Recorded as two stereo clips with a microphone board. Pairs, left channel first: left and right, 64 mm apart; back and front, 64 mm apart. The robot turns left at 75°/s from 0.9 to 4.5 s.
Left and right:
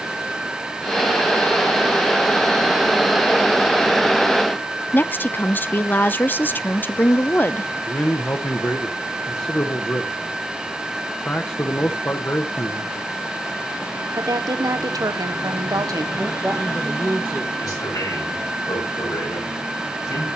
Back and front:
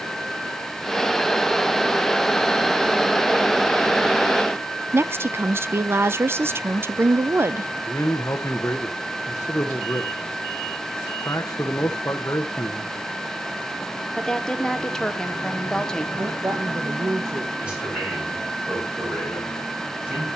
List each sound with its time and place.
4.9 s a woman speaking: 40° left, 0.6 m
7.8 s a man speaking: 135° left, 1.2 m
14.2 s a woman speaking: 100° right, 1.4 m
16.2 s a woman speaking: 35° right, 1.4 m
17.6 s a man speaking: 75° left, 8.5 m